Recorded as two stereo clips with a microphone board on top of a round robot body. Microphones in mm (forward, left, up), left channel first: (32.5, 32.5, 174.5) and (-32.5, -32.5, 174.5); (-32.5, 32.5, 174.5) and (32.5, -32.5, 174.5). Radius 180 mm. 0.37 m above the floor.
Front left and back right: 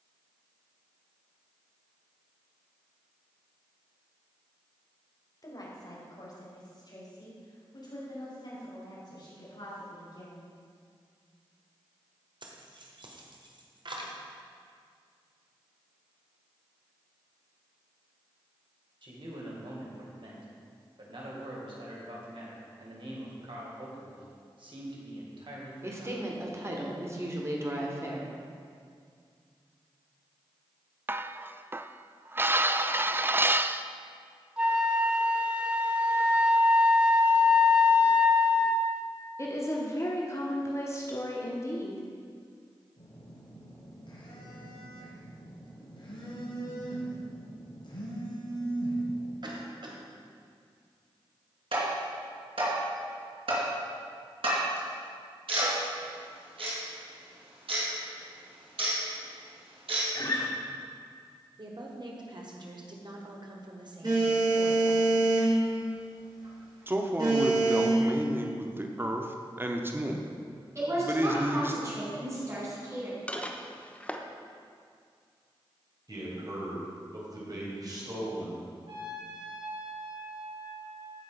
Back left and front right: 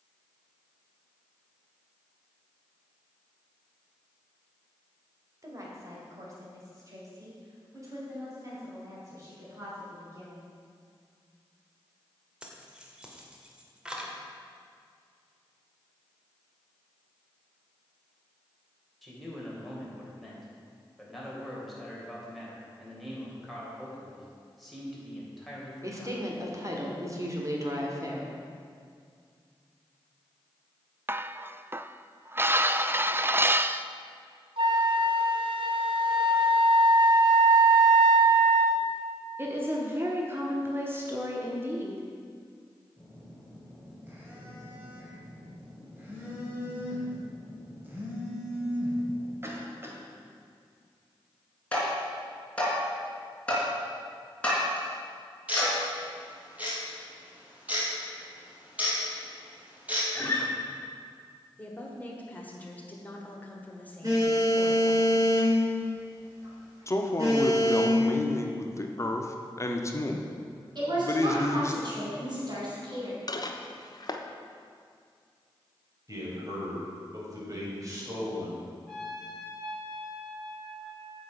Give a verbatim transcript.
"The right side, of course," said Missus Tracy, which was the most sensible answer she could possibly have given. She knew what the moment would have meant, but not a word was uttered about the matter, and the name of Carl Oakleby seemed to be entirely A forgotten. statement of title is usually a dry affair. It is a very commonplace story indeed. The above-named passengers did not all come from the same place or family. So far we've dealt mainly with the Earth and its moon. It was But is far these concentrated in star Cicada. He had heard of the baby stolen.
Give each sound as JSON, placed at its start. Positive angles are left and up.
{"t": 5.4, "sound": "a woman speaking", "azimuth_deg": 5, "distance_m": 2.5}
{"t": 12.4, "sound": "keys jangling", "azimuth_deg": -125, "distance_m": 1.6}
{"t": 19.0, "sound": "a man speaking", "azimuth_deg": -135, "distance_m": 3.0}
{"t": 25.8, "sound": "a woman speaking", "azimuth_deg": -85, "distance_m": 1.9}
{"t": 31.1, "sound": "dishes clattering", "azimuth_deg": -90, "distance_m": 0.6}
{"t": 34.6, "sound": "a flute", "azimuth_deg": -60, "distance_m": 1.0}
{"t": 39.4, "sound": "a woman speaking", "azimuth_deg": 5, "distance_m": 1.4}
{"t": 43.0, "sound": "a phone buzzing", "azimuth_deg": 25, "distance_m": 2.5}
{"t": 49.4, "sound": "a cough", "azimuth_deg": -105, "distance_m": 2.5}
{"t": 51.7, "sound": "tapping", "azimuth_deg": -150, "distance_m": 3.0}
{"t": 55.5, "sound": "ticking", "azimuth_deg": -120, "distance_m": 3.0}
{"t": 60.1, "sound": "a guitar", "azimuth_deg": 75, "distance_m": 2.0}
{"t": 61.6, "sound": "a woman speaking", "azimuth_deg": -155, "distance_m": 1.6}
{"t": 64.0, "sound": "a phone buzzing", "azimuth_deg": -95, "distance_m": 4.5}
{"t": 66.9, "sound": "a man speaking", "azimuth_deg": 170, "distance_m": 1.1}
{"t": 70.8, "sound": "a woman speaking", "azimuth_deg": -80, "distance_m": 4.0}
{"t": 73.3, "sound": "dishes clattering", "azimuth_deg": 115, "distance_m": 1.0}
{"t": 76.1, "sound": "a man speaking", "azimuth_deg": -90, "distance_m": 3.5}
{"t": 78.9, "sound": "a trumpet", "azimuth_deg": -135, "distance_m": 4.0}